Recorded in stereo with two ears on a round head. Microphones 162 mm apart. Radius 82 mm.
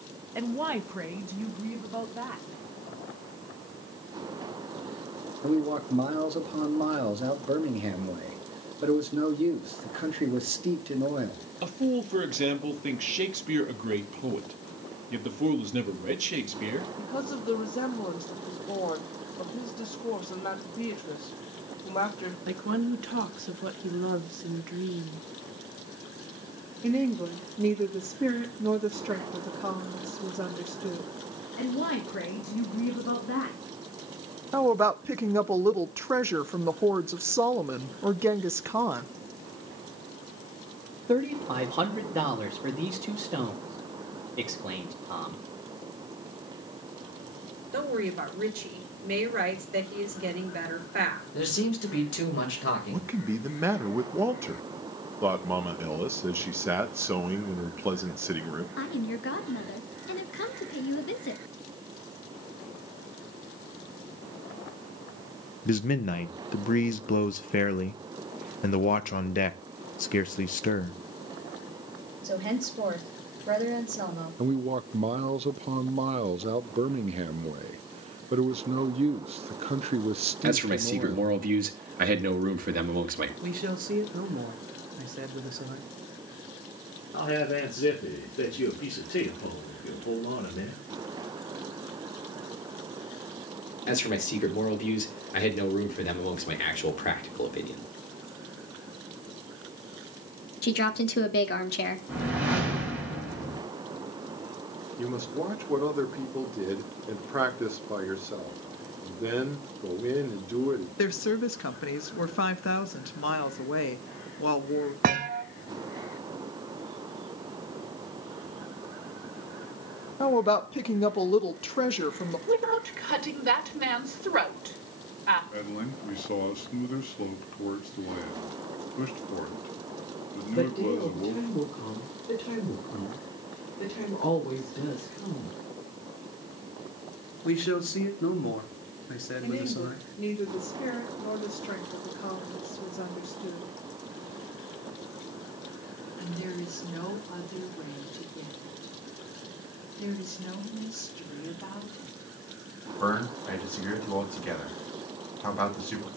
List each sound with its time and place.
0.3 s a woman speaking: 10° right (ahead or behind), 0.8 m
5.4 s a man speaking: 30° right (ahead or behind), 1.7 m
11.6 s a man speaking: 40° right (ahead or behind), 2.0 m
17.0 s a woman speaking: 25° left (ahead or behind), 1.9 m
22.5 s a woman speaking: 75° right (ahead or behind), 1.6 m
26.8 s a woman speaking: 10° right (ahead or behind), 2.5 m
31.6 s a woman speaking: 60° left (ahead or behind), 2.5 m
34.5 s a woman speaking: 15° right (ahead or behind), 0.7 m
41.1 s a man speaking: 20° right (ahead or behind), 1.9 m
47.7 s a woman speaking: 50° right (ahead or behind), 4 m
51.3 s a man speaking: 65° left (ahead or behind), 5 m
52.9 s a man speaking: 15° right (ahead or behind), 1.1 m
58.8 s a woman speaking: 60° left (ahead or behind), 1.9 m
65.7 s a man speaking: 45° left (ahead or behind), 0.7 m
72.2 s a woman speaking: 25° right (ahead or behind), 6 m
74.4 s a man speaking: 35° right (ahead or behind), 0.6 m
80.4 s a man speaking: 50° right (ahead or behind), 1.9 m
83.4 s a man speaking: 45° right (ahead or behind), 2 m
87.1 s a man speaking: 70° left (ahead or behind), 4 m
93.9 s a man speaking: 40° left (ahead or behind), 3 m
100.6 s a woman speaking: 55° left (ahead or behind), 2 m
102.1 s a whoosh: 10° right (ahead or behind), 7.5 m
105.0 s a man speaking: 15° right (ahead or behind), 2.5 m
111.0 s a woman speaking: 80° left, 1.4 m
115.0 s a thud: 45° right (ahead or behind), 0.6 m
120.2 s a woman speaking: 35° left (ahead or behind), 1.4 m
122.5 s a woman speaking: 50° right (ahead or behind), 4 m
125.5 s a man speaking: 50° left (ahead or behind), 2 m
130.5 s a woman speaking: 30° left (ahead or behind), 4 m
137.4 s a man speaking: 75° left (ahead or behind), 3 m
139.4 s a woman speaking: 35° left (ahead or behind), 3.5 m
146.2 s a woman speaking: 20° left (ahead or behind), 10 m
153.0 s a man speaking: 10° left (ahead or behind), 7.5 m